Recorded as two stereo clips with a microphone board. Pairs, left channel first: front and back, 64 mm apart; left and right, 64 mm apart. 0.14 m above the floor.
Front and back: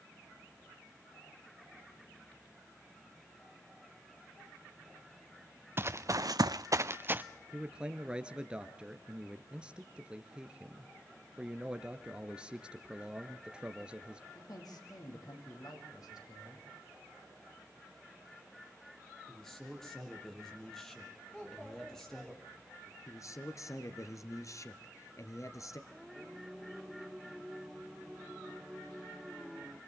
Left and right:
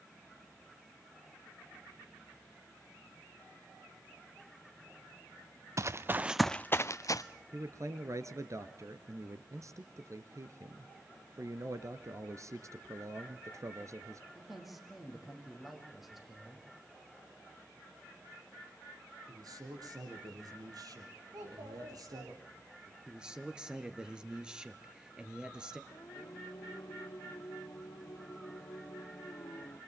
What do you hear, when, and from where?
5.8 s running footsteps: 130° right, 0.9 m; by 7.2 s 120° left, 1.0 m
7.5 s a man speaking: 110° right, 1.9 m
14.3 s a man speaking: straight ahead, 7 m
19.3 s a man speaking: 85° right, 5 m
21.3 s a child speaking: 80° right, 6.5 m
23.1 s a man speaking: 15° right, 2 m
25.9 s singing: 90° left, 1.9 m